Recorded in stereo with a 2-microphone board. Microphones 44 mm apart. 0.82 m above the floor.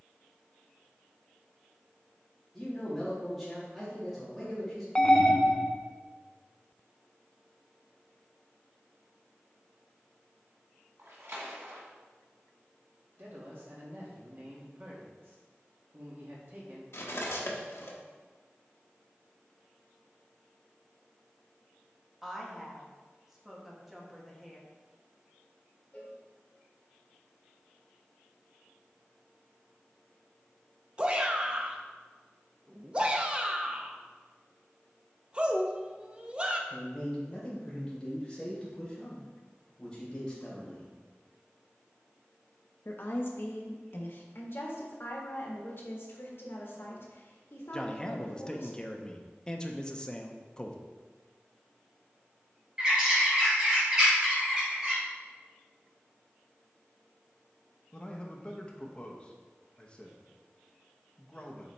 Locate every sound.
2.5 s a man speaking: 5° left (ahead or behind), 1.5 m
5.0 s an alarm: 10° left (ahead or behind), 0.5 m
11.0 s a splash: 70° right (ahead or behind), 1.7 m
13.2 s a man speaking: 50° right (ahead or behind), 1.7 m
16.9 s cutlery clinking: 70° left (ahead or behind), 1.0 m
22.2 s a woman speaking: 5° right (ahead or behind), 1.2 m
25.9 s a cowbell: 30° left (ahead or behind), 2.5 m
31.0 s a shout: 25° right (ahead or behind), 0.7 m
36.7 s a man speaking: 20° left (ahead or behind), 2.5 m
42.9 s a woman speaking: 55° left (ahead or behind), 0.7 m
44.4 s a woman speaking: 55° left (ahead or behind), 1.4 m
47.7 s a man speaking: 20° left (ahead or behind), 0.7 m
52.8 s a bird: 20° right (ahead or behind), 2.5 m
57.9 s a man speaking: 20° left (ahead or behind), 0.8 m